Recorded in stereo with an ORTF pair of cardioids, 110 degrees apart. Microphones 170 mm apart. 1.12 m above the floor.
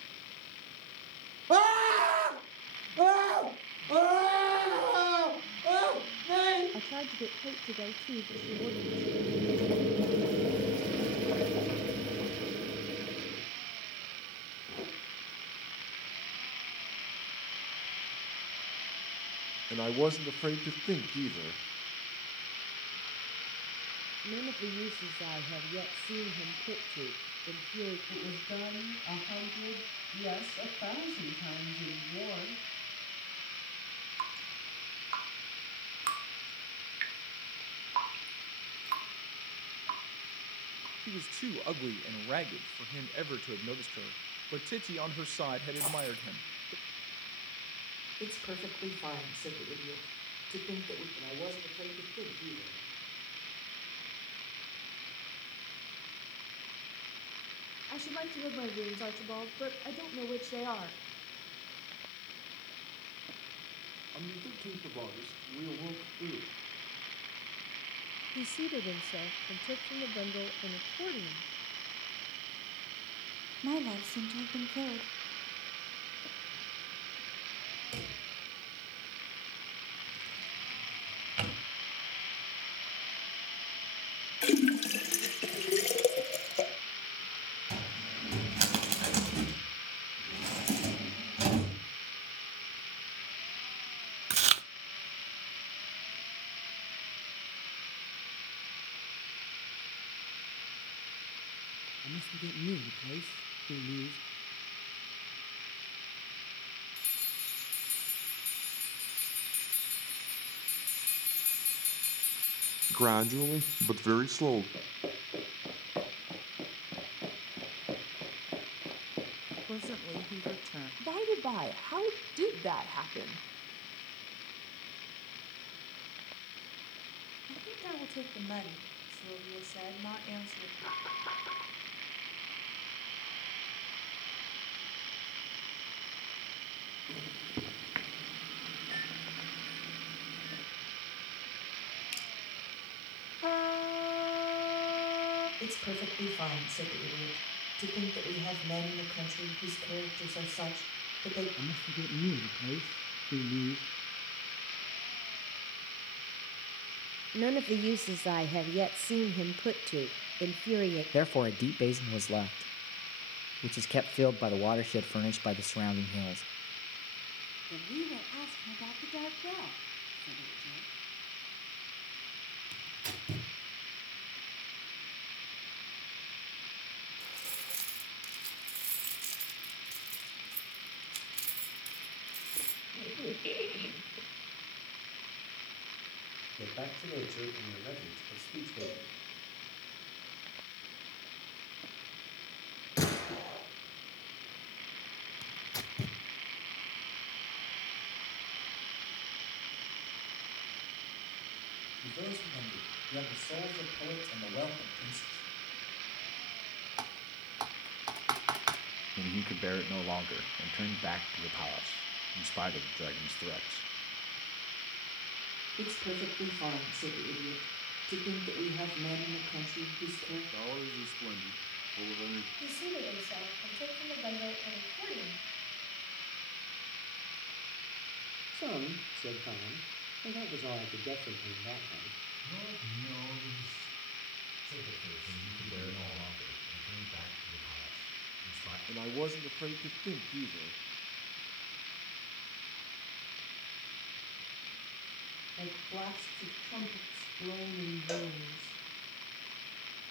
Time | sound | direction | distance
1.5 | a scream | 50° right | 2.5 m
6.7 | a woman speaking | 20° right | 0.7 m
8.3 | boiling | 10° left | 8 m
14.7 | footsteps | 45° left | 5.5 m
19.7 | a man speaking | 5° right | 1.1 m
24.2 | a woman speaking | 45° right | 0.9 m
28.1 | a woman speaking | 45° left | 8 m
34.2 | dripping | 60° right | 1.5 m
41.1 | a man speaking | 50° right | 0.7 m
45.8 | a dropped coin | 5° right | 8 m
48.2 | a woman speaking | 10° left | 3.5 m
51.1 | a man speaking | 45° right | 3.5 m
57.9 | a woman speaking | 20° left | 1.8 m
64.1 | a man speaking | 25° right | 2.5 m
68.3 | a woman speaking | 55° left | 0.6 m
73.6 | a woman speaking | 30° right | 1.9 m
77.9 | a drawer | 50° right | 2.5 m
84.4 | a splash | 40° left | 0.9 m
87.7 | a cupboard door | 40° right | 4 m
94.3 | chewing | 40° right | 0.5 m
102.0 | a man speaking | 50° left | 0.7 m
107.0 | a bell | 45° left | 0.5 m
112.9 | a man speaking | 20° right | 0.6 m
114.7 | footsteps | 10° right | 4.5 m
119.7 | a woman speaking | straight ahead | 1.0 m
121.0 | a woman speaking | 30° right | 1.0 m
127.5 | a woman speaking | 70° left | 1.7 m
130.8 | an alarm | 25° left | 3 m
137.1 | a microwave | 25° right | 1.4 m
142.1 | dripping | 60° left | 1.8 m
143.4 | a trumpet | 50° left | 0.9 m
145.6 | a woman speaking | 20° left | 6.5 m
151.6 | a man speaking | 20° left | 0.9 m
157.3 | a woman speaking | 50° right | 0.6 m
161.1 | a man speaking | 45° left | 0.5 m
167.7 | a woman speaking | 45° left | 1.9 m
172.7 | tearing paper | 50° right | 2 m
177.2 | keys jangling | 35° right | 1.9 m
182.9 | a squeak | 10° left | 0.6 m
186.6 | a man speaking | 20° left | 5 m
188.8 | a cowbell | 40° right | 4.5 m
193.0 | a gunshot | 20° left | 4 m
195.4 | tearing paper | 20° left | 1.0 m
202.0 | a man speaking | 55° left | 5 m
207.0 | typing on a keyboard | 25° right | 0.9 m
209.2 | a man speaking | 5° right | 1.2 m
215.8 | a woman speaking | 40° right | 3 m
220.5 | a man speaking | 55° right | 1.6 m
222.6 | a woman speaking | straight ahead | 9.5 m
228.5 | a man speaking | 25° right | 2.5 m
232.4 | a man speaking | 15° right | 7.5 m
235.2 | a man speaking | 5° right | 9.5 m
238.9 | a man speaking | 15° right | 1.0 m
245.6 | a woman speaking | 30° left | 5.5 m
248.1 | a cowbell | straight ahead | 2 m